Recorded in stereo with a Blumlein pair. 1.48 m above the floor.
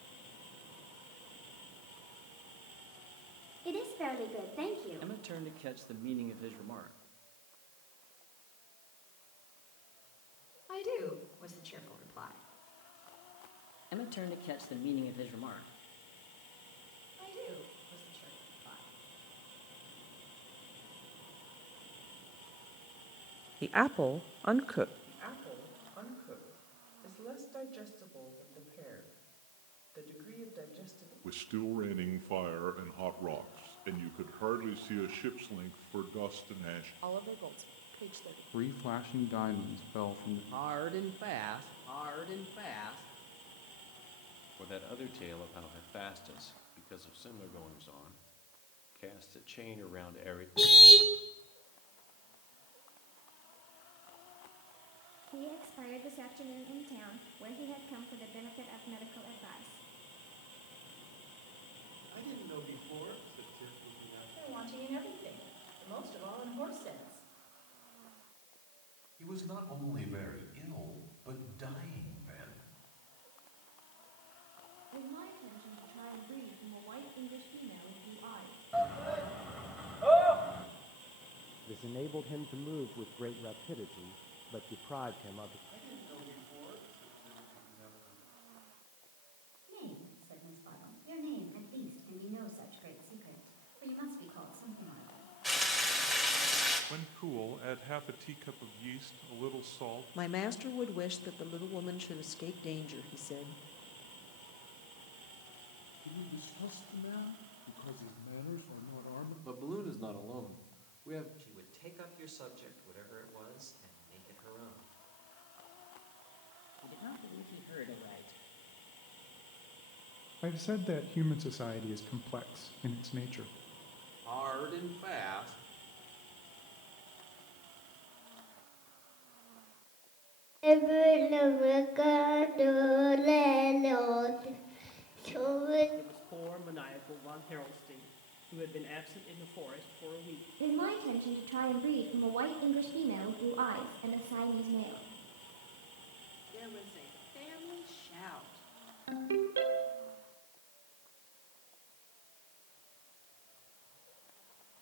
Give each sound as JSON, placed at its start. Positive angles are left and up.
{"t": 3.6, "sound": "a woman speaking", "azimuth_deg": -10, "distance_m": 5.0}
{"t": 5.0, "sound": "a man speaking", "azimuth_deg": -45, "distance_m": 1.9}
{"t": 10.7, "sound": "a woman speaking", "azimuth_deg": 25, "distance_m": 5.5}
{"t": 13.9, "sound": "a man speaking", "azimuth_deg": 50, "distance_m": 2.0}
{"t": 17.2, "sound": "a woman speaking", "azimuth_deg": -40, "distance_m": 7.0}
{"t": 23.6, "sound": "a woman speaking", "azimuth_deg": -5, "distance_m": 0.7}
{"t": 25.1, "sound": "a woman speaking", "azimuth_deg": -25, "distance_m": 8.0}
{"t": 31.2, "sound": "a man speaking", "azimuth_deg": -50, "distance_m": 1.7}
{"t": 37.0, "sound": "a woman speaking", "azimuth_deg": -65, "distance_m": 1.1}
{"t": 38.5, "sound": "a man speaking", "azimuth_deg": 50, "distance_m": 1.5}
{"t": 40.5, "sound": "a woman speaking", "azimuth_deg": -50, "distance_m": 0.9}
{"t": 41.9, "sound": "a woman speaking", "azimuth_deg": 20, "distance_m": 2.5}
{"t": 44.6, "sound": "a man speaking", "azimuth_deg": 25, "distance_m": 2.5}
{"t": 50.6, "sound": "a car horn", "azimuth_deg": 5, "distance_m": 5.5}
{"t": 55.3, "sound": "a woman speaking", "azimuth_deg": -30, "distance_m": 3.0}
{"t": 62.1, "sound": "a man speaking", "azimuth_deg": -65, "distance_m": 3.0}
{"t": 64.4, "sound": "a woman speaking", "azimuth_deg": -45, "distance_m": 7.0}
{"t": 69.2, "sound": "a man speaking", "azimuth_deg": -30, "distance_m": 8.0}
{"t": 74.9, "sound": "a woman speaking", "azimuth_deg": -60, "distance_m": 2.5}
{"t": 78.7, "sound": "a shout", "azimuth_deg": -5, "distance_m": 6.5}
{"t": 81.7, "sound": "a man speaking", "azimuth_deg": 5, "distance_m": 1.2}
{"t": 85.7, "sound": "a man speaking", "azimuth_deg": -35, "distance_m": 8.5}
{"t": 89.7, "sound": "a woman speaking", "azimuth_deg": -60, "distance_m": 5.5}
{"t": 95.4, "sound": "frying", "azimuth_deg": -5, "distance_m": 7.0}
{"t": 96.9, "sound": "a man speaking", "azimuth_deg": -45, "distance_m": 1.2}
{"t": 100.2, "sound": "a woman speaking", "azimuth_deg": 35, "distance_m": 1.9}
{"t": 106.0, "sound": "a man speaking", "azimuth_deg": 70, "distance_m": 1.1}
{"t": 109.5, "sound": "a man speaking", "azimuth_deg": -10, "distance_m": 3.5}
{"t": 111.4, "sound": "a man speaking", "azimuth_deg": -40, "distance_m": 5.0}
{"t": 116.8, "sound": "a man speaking", "azimuth_deg": 60, "distance_m": 2.5}
{"t": 120.4, "sound": "a man speaking", "azimuth_deg": 15, "distance_m": 1.6}
{"t": 124.2, "sound": "a woman speaking", "azimuth_deg": -30, "distance_m": 3.5}
{"t": 130.6, "sound": "singing", "azimuth_deg": -5, "distance_m": 3.0}
{"t": 136.0, "sound": "a man speaking", "azimuth_deg": 10, "distance_m": 3.0}
{"t": 140.6, "sound": "a woman speaking", "azimuth_deg": -65, "distance_m": 1.8}
{"t": 146.5, "sound": "a woman speaking", "azimuth_deg": 25, "distance_m": 5.0}
{"t": 149.1, "sound": "a ringtone", "azimuth_deg": -65, "distance_m": 3.0}